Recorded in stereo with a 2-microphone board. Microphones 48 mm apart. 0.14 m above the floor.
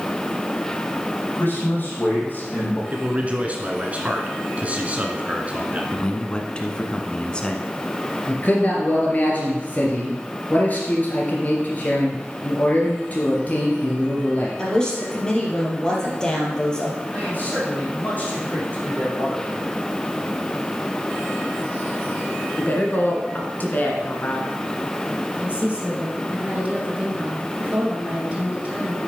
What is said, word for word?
Christmas waits in... It will rejoice my wife's heart to see some cards on that. And you wept too for company and said, I could not well imagine, said he, what excuse I could make to Chairman in order to obtain a little delay. I wish the committee room wasn't down those... I am certainly much too quick to do that water. You better go up to bed, Papa. I see so. I had to get up again now. I told him I had to time.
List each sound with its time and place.
1.4 s a man speaking: 40° left (ahead or behind), 5.5 m
2.9 s a man speaking: 30° right (ahead or behind), 1.7 m
5.9 s a man speaking: 20° left (ahead or behind), 1.2 m
8.3 s a man speaking: 35° left (ahead or behind), 2.5 m
14.6 s a woman speaking: 15° left (ahead or behind), 3.5 m
17.1 s a man speaking: 40° left (ahead or behind), 5.5 m
22.6 s a woman speaking: 40° left (ahead or behind), 2.0 m
25.4 s a woman speaking: 30° right (ahead or behind), 2.5 m